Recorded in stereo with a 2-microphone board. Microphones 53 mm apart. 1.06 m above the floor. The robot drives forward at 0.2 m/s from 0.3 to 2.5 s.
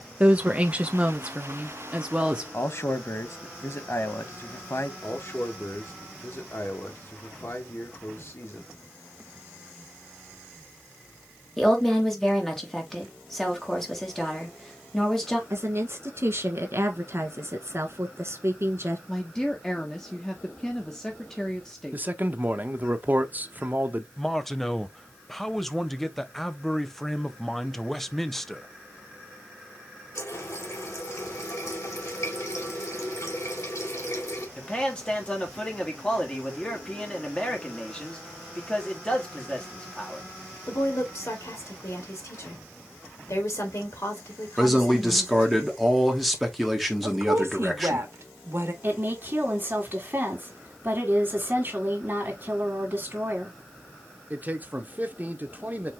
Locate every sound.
0.2 s a woman speaking: 25° right (ahead or behind), 0.6 m; by 2.4 s 15° right (ahead or behind), 0.9 m
2.5 s a man speaking: 55° left (ahead or behind), 0.8 m
5.0 s a man speaking: 50° left (ahead or behind), 1.3 m
11.6 s a woman speaking: 10° left (ahead or behind), 1.8 m
15.5 s a woman speaking: 55° right (ahead or behind), 1.1 m
19.1 s a woman speaking: 10° left (ahead or behind), 0.9 m
21.9 s a man speaking: 35° right (ahead or behind), 0.7 m
24.2 s a man speaking: 5° left (ahead or behind), 0.6 m
30.1 s a running tap: 75° left (ahead or behind), 1.7 m
34.6 s a man speaking: 20° left (ahead or behind), 1.6 m
40.7 s a woman speaking: 80° left, 2.5 m
44.6 s a man speaking: 5° left (ahead or behind), 1.4 m
47.0 s a woman speaking: 55° right (ahead or behind), 1.4 m
48.8 s a woman speaking: 35° right (ahead or behind), 2 m
54.3 s a man speaking: 30° right (ahead or behind), 0.8 m